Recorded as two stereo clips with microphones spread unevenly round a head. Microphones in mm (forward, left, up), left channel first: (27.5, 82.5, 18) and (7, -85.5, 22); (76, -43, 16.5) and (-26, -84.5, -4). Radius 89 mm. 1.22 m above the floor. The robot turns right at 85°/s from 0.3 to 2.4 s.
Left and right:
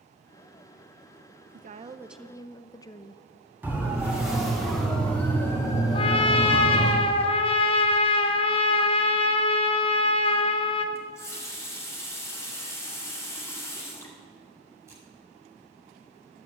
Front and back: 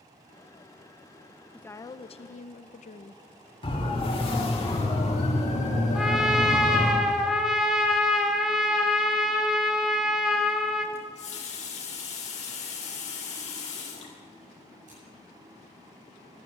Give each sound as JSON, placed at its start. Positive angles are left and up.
{"t": 1.5, "sound": "a woman speaking", "azimuth_deg": -60, "distance_m": 0.8}
{"t": 3.6, "sound": "a siren", "azimuth_deg": -15, "distance_m": 4.0}
{"t": 5.9, "sound": "a trumpet", "azimuth_deg": 100, "distance_m": 0.8}
{"t": 10.9, "sound": "a running tap", "azimuth_deg": 10, "distance_m": 2.5}
{"t": 14.9, "sound": "scissors", "azimuth_deg": -175, "distance_m": 7.0}